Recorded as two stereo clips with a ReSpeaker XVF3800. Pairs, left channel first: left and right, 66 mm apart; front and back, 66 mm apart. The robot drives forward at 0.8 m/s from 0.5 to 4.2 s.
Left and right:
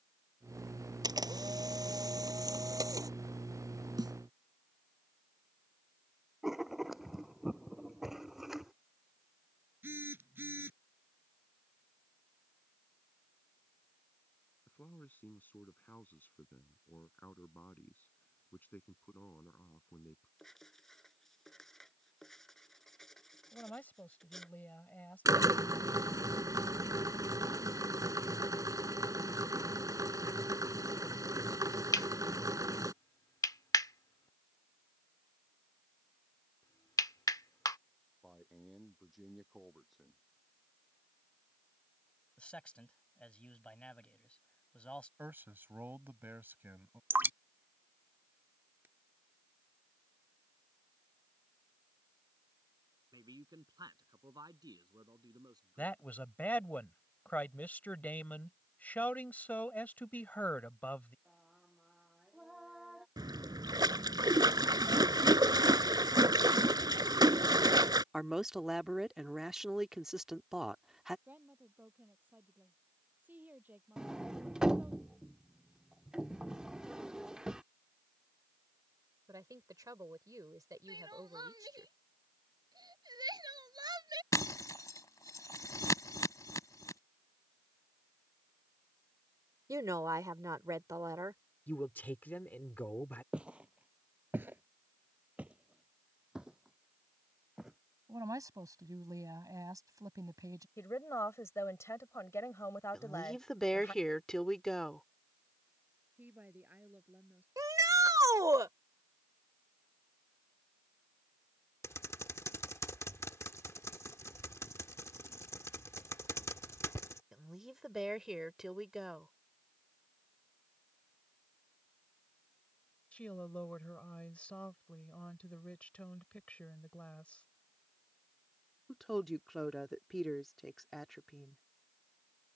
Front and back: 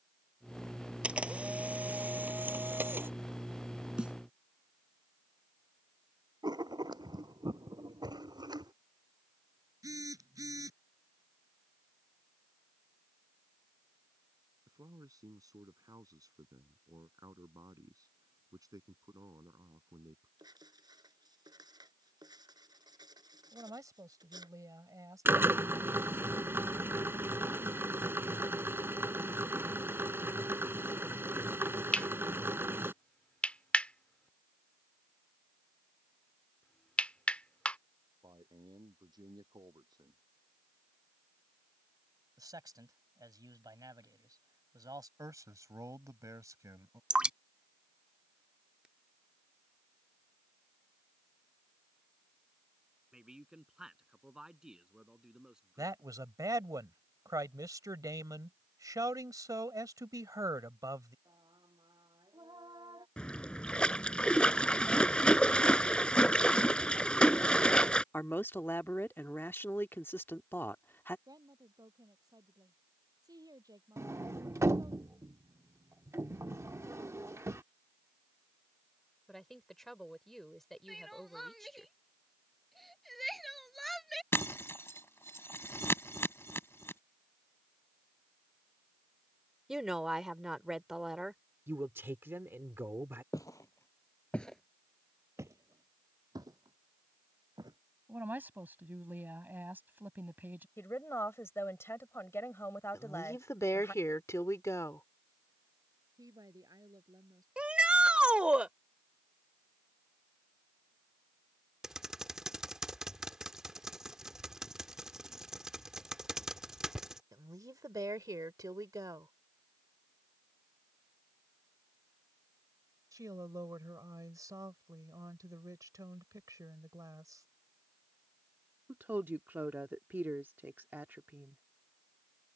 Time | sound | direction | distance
1.0 | a camera shutter | 105° right | ?
4.0 | a snare drum | 105° right | ?
6.4 | writing | 175° right | ?
9.8 | a phone buzzing | 150° right | ?
14.7 | a man speaking | 155° left | ?
20.4 | writing | 175° left | ?
23.5 | a woman speaking | 155° left | ?
25.2 | a drill | 125° right | ?
31.9 | cutlery clinking | 65° left | ?
38.2 | a man speaking | straight behind | ?
42.4 | a man speaking | 160° left | ?
45.2 | a man speaking | 145° right | ?
47.1 | dripping | 115° right | ?
53.1 | a man speaking | 100° right | ?
55.8 | a man speaking | 155° left | ?
61.2 | singing | 175° right | ?
63.2 | a splash | 75° right | ?
68.1 | a man speaking | 10° right | ?
71.3 | a woman speaking | 155° right | ?
74.0 | a sliding door | 165° right | ?
79.3 | a woman speaking | 85° right | ?
80.9 | crying | 90° right | ?
84.3 | breaking glass | 50° left | ?
89.7 | a woman speaking | 100° right | ?
91.7 | a man speaking | 140° left | ?
93.3 | footsteps | 15° right | ?
98.1 | a woman speaking | 120° right | ?
100.8 | a woman speaking | 45° left | ?
102.9 | a woman speaking | 10° left | ?
106.2 | a woman speaking | 155° right | ?
107.6 | a shout | 110° right | ?
111.8 | typing on a keyboard | 100° left | ?
117.3 | a woman speaking | 170° right | ?
123.1 | a woman speaking | 160° left | ?
128.9 | a woman speaking | 175° left | ?